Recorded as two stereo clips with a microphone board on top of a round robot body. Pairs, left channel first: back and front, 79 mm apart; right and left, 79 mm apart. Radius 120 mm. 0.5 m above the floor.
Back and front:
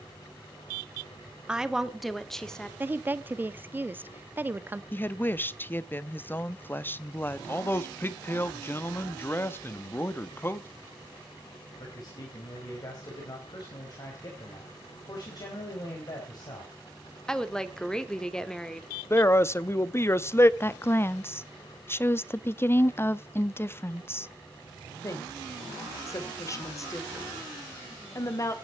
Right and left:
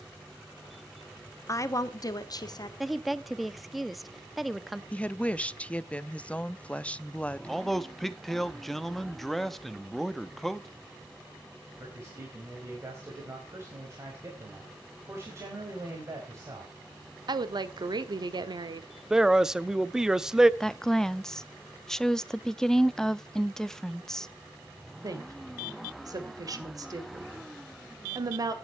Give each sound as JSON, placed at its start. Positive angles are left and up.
{"t": 1.5, "sound": "a woman speaking", "azimuth_deg": -75, "distance_m": 1.4}
{"t": 2.8, "sound": "a woman speaking", "azimuth_deg": 0, "distance_m": 0.9}
{"t": 4.9, "sound": "a woman speaking", "azimuth_deg": -145, "distance_m": 0.7}
{"t": 7.5, "sound": "a man speaking", "azimuth_deg": -175, "distance_m": 1.2}
{"t": 11.8, "sound": "a man speaking", "azimuth_deg": 145, "distance_m": 4.0}
{"t": 17.3, "sound": "a woman speaking", "azimuth_deg": 100, "distance_m": 1.5}
{"t": 19.1, "sound": "a man speaking", "azimuth_deg": 170, "distance_m": 0.8}
{"t": 20.6, "sound": "a woman speaking", "azimuth_deg": -165, "distance_m": 0.7}
{"t": 25.0, "sound": "a woman speaking", "azimuth_deg": 130, "distance_m": 2.0}